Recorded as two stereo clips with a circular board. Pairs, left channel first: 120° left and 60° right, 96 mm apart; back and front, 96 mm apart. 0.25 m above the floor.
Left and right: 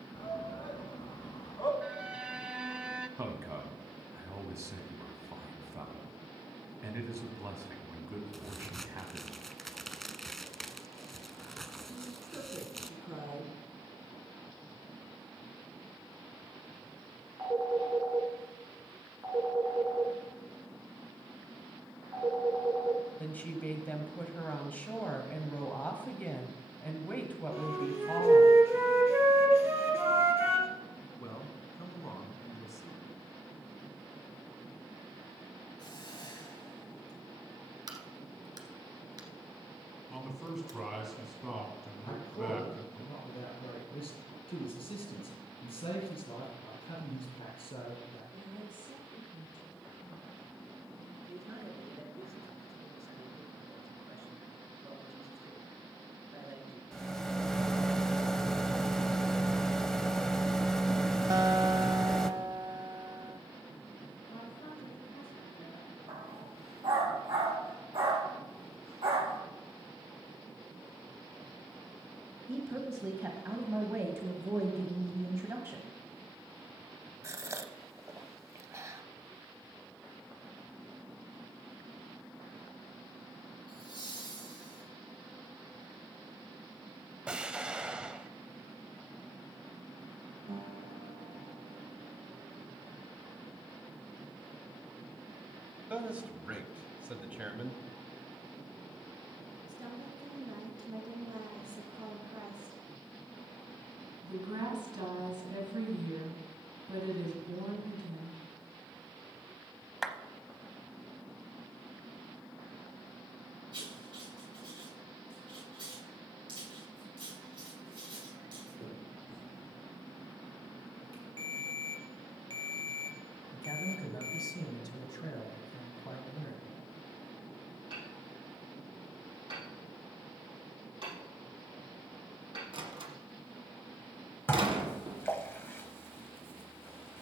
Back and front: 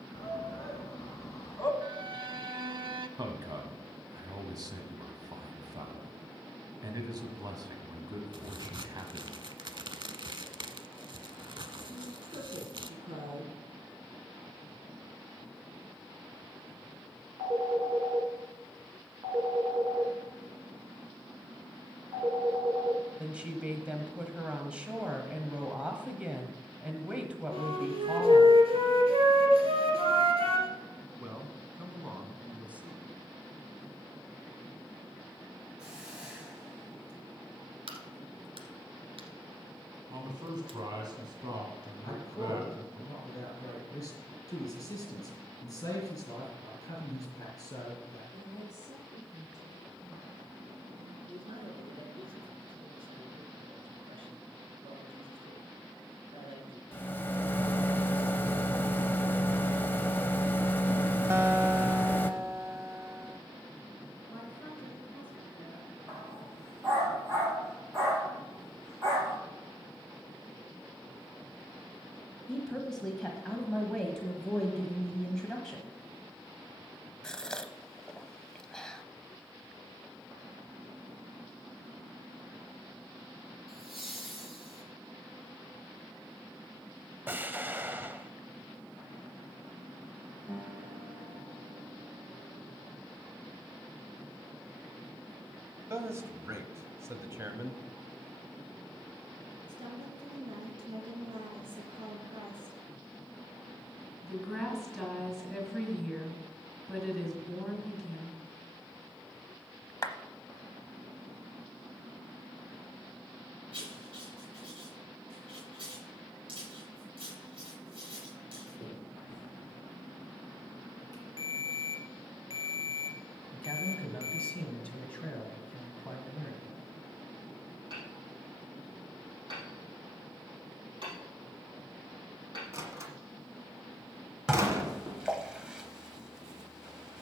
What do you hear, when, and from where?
0.1 s a shout: 140° left, 2.5 m; by 1.7 s 135° left, 1.4 m
1.8 s a violin: 15° left, 0.6 m
3.2 s a man speaking: 15° right, 1.5 m
8.3 s a crack: 30° left, 0.5 m
11.9 s a woman speaking: 5° left, 2.5 m
17.4 s a phone ringing: 15° right, 1.9 m
23.2 s a woman speaking: 65° left, 1.2 m
27.5 s a flute: straight ahead, 2.5 m
31.2 s a man speaking: 75° left, 1.6 m
35.8 s a hiss: 80° left, 5.5 m
37.9 s a crack: 15° right, 1.5 m
40.1 s a man speaking: 25° left, 2.5 m
42.0 s a man speaking: 130° left, 5 m
48.3 s a woman speaking: 35° right, 3.5 m
51.2 s a man speaking: 5° right, 3 m
56.9 s a rattle: 165° right, 0.7 m
61.3 s a guitar: 45° right, 0.5 m
64.3 s a woman speaking: 110° left, 4.5 m
66.1 s a dog barking: 60° right, 2.5 m
72.5 s a woman speaking: 100° right, 1.3 m
77.2 s a gasp: 100° right, 0.8 m
83.7 s laughter: 90° left, 5.5 m
87.3 s an explosion: straight ahead, 0.6 m
90.5 s a guitar: 70° right, 1.7 m
95.9 s a man speaking: straight ahead, 1.0 m
99.7 s a woman speaking: 20° right, 3.5 m
104.2 s a woman speaking: 85° right, 3.5 m
110.0 s a clap: 145° right, 0.9 m
113.7 s writing: 30° right, 5 m
118.8 s a finger snap: 45° right, 3.5 m
121.4 s a ringtone: 40° right, 0.9 m
123.5 s a man speaking: 110° left, 1.8 m
127.9 s hammering: 35° right, 4.5 m
132.7 s a door slam: 55° right, 1.6 m
134.5 s dishes clattering: 75° left, 0.9 m